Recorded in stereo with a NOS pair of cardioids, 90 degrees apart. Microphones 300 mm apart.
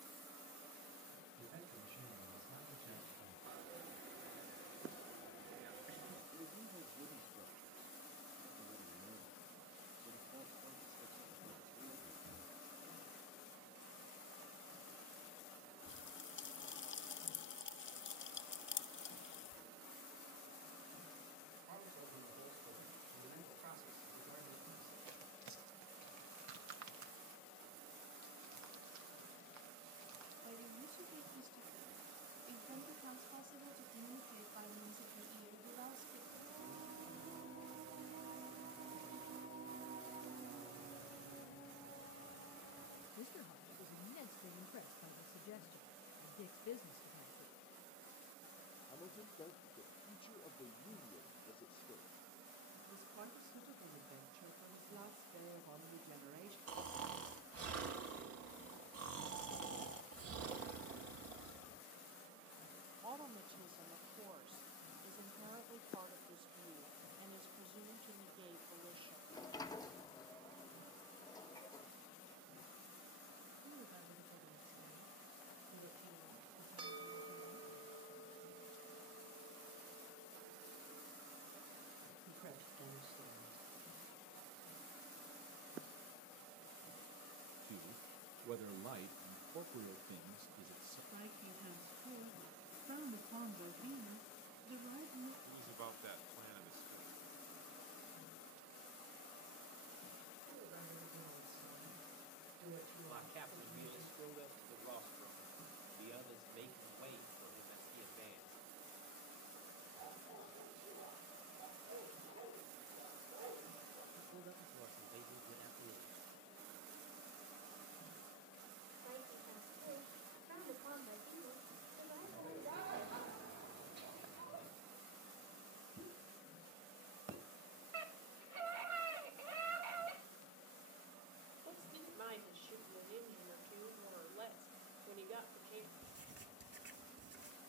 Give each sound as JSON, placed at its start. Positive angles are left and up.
{"t": 1.4, "sound": "a man speaking", "azimuth_deg": -55, "distance_m": 7.5}
{"t": 3.5, "sound": "a dropped coin", "azimuth_deg": -40, "distance_m": 1.3}
{"t": 6.3, "sound": "a man speaking", "azimuth_deg": -25, "distance_m": 2.0}
{"t": 12.2, "sound": "a thud", "azimuth_deg": -60, "distance_m": 8.5}
{"t": 15.9, "sound": "a pop", "azimuth_deg": 40, "distance_m": 0.7}
{"t": 21.6, "sound": "a man speaking", "azimuth_deg": -65, "distance_m": 6.5}
{"t": 25.1, "sound": "tearing paper", "azimuth_deg": -65, "distance_m": 1.2}
{"t": 30.4, "sound": "a woman speaking", "azimuth_deg": -35, "distance_m": 3.0}
{"t": 36.3, "sound": "singing", "azimuth_deg": -65, "distance_m": 6.0}
{"t": 43.2, "sound": "a woman speaking", "azimuth_deg": 60, "distance_m": 0.6}
{"t": 48.9, "sound": "a man speaking", "azimuth_deg": 15, "distance_m": 0.9}
{"t": 52.8, "sound": "a woman speaking", "azimuth_deg": -65, "distance_m": 1.7}
{"t": 56.7, "sound": "snoring", "azimuth_deg": -50, "distance_m": 1.4}
{"t": 63.0, "sound": "a woman speaking", "azimuth_deg": -15, "distance_m": 1.0}
{"t": 69.3, "sound": "a sliding door", "azimuth_deg": 10, "distance_m": 0.8}
{"t": 73.7, "sound": "a woman speaking", "azimuth_deg": -55, "distance_m": 1.8}
{"t": 76.8, "sound": "a bell", "azimuth_deg": -70, "distance_m": 4.5}
{"t": 82.3, "sound": "a man speaking", "azimuth_deg": -65, "distance_m": 2.5}
{"t": 87.6, "sound": "a man speaking", "azimuth_deg": -65, "distance_m": 0.9}
{"t": 91.1, "sound": "a woman speaking", "azimuth_deg": -30, "distance_m": 2.5}
{"t": 95.5, "sound": "a man speaking", "azimuth_deg": -60, "distance_m": 0.7}
{"t": 100.4, "sound": "a woman speaking", "azimuth_deg": -60, "distance_m": 6.5}
{"t": 103.1, "sound": "a man speaking", "azimuth_deg": -60, "distance_m": 1.9}
{"t": 110.0, "sound": "a dog barking", "azimuth_deg": -45, "distance_m": 2.5}
{"t": 114.2, "sound": "a man speaking", "azimuth_deg": -60, "distance_m": 0.6}
{"t": 119.0, "sound": "a woman speaking", "azimuth_deg": -55, "distance_m": 5.0}
{"t": 122.2, "sound": "laughter", "azimuth_deg": -50, "distance_m": 5.0}
{"t": 126.0, "sound": "a pop", "azimuth_deg": -40, "distance_m": 3.0}
{"t": 127.9, "sound": "a scream", "azimuth_deg": -65, "distance_m": 3.0}
{"t": 131.7, "sound": "a woman speaking", "azimuth_deg": -50, "distance_m": 3.5}
{"t": 136.0, "sound": "writing", "azimuth_deg": -35, "distance_m": 1.7}